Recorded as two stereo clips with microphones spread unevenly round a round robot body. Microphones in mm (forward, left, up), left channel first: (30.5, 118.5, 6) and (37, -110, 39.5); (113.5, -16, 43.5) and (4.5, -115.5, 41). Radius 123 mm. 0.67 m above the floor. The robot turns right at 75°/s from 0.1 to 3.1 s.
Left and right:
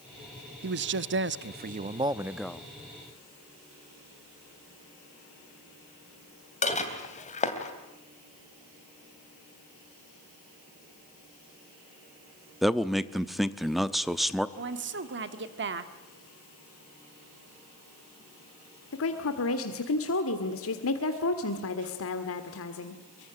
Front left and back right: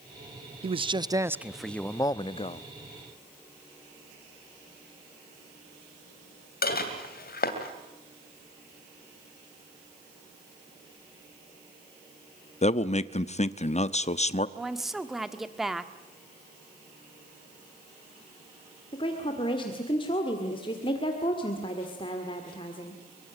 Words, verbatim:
He was just asking for you a moment ago. That will make them think they're not so smart. Oh, I'm so glad to get back. The great corporations who control these industries make their fortunes by this style of advertising.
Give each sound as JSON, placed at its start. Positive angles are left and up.
{"t": 0.6, "sound": "a man speaking", "azimuth_deg": -120, "distance_m": 0.7}
{"t": 6.6, "sound": "dishes clattering", "azimuth_deg": 30, "distance_m": 2.5}
{"t": 12.6, "sound": "a man speaking", "azimuth_deg": 5, "distance_m": 0.8}
{"t": 14.6, "sound": "a woman speaking", "azimuth_deg": -50, "distance_m": 2.0}
{"t": 18.9, "sound": "a woman speaking", "azimuth_deg": 105, "distance_m": 1.7}